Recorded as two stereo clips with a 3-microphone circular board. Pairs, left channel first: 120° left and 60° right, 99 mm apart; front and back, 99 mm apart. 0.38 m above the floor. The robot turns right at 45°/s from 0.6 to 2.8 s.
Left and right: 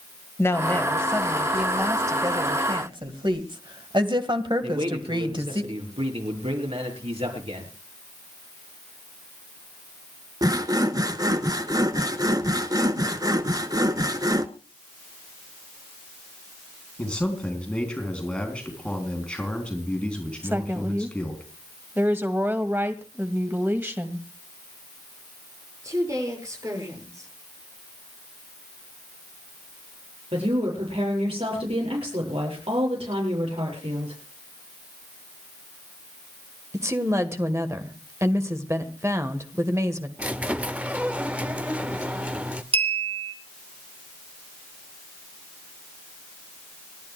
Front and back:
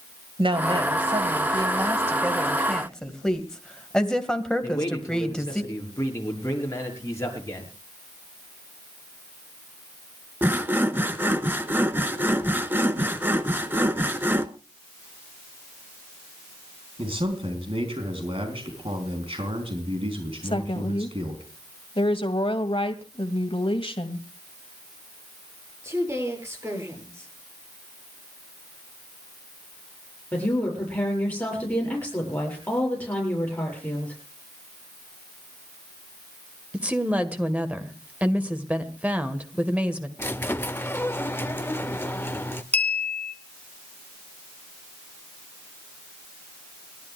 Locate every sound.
0.4 s a woman speaking: straight behind, 2 m; by 5.6 s 80° right, 2 m
4.6 s a man speaking: 60° right, 6.5 m
10.4 s sawing: 110° right, 0.9 m
17.0 s a man speaking: 160° right, 4 m
20.4 s a woman speaking: 5° left, 1.8 m
25.8 s a woman speaking: 115° right, 8 m
30.3 s a woman speaking: 75° right, 8.5 m
36.7 s a woman speaking: 105° right, 1.6 m
40.2 s a squeak: 5° right, 0.7 m
42.7 s a clink: 75° right, 2.5 m